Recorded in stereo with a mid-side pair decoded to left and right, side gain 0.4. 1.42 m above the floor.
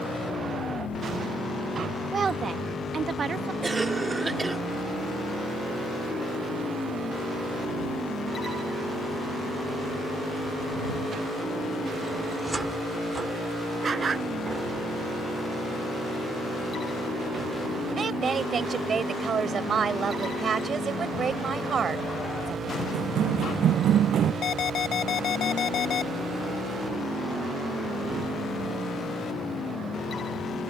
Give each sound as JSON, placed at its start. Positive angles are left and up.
{"t": 2.1, "sound": "a woman speaking", "azimuth_deg": -50}
{"t": 3.6, "sound": "a cough", "azimuth_deg": -25}
{"t": 12.3, "sound": "a cupboard door", "azimuth_deg": -30}
{"t": 13.8, "sound": "a dog barking", "azimuth_deg": -45}
{"t": 18.0, "sound": "a woman speaking", "azimuth_deg": -50}
{"t": 22.9, "sound": "running footsteps", "azimuth_deg": -70}
{"t": 24.4, "sound": "an alarm", "azimuth_deg": 60}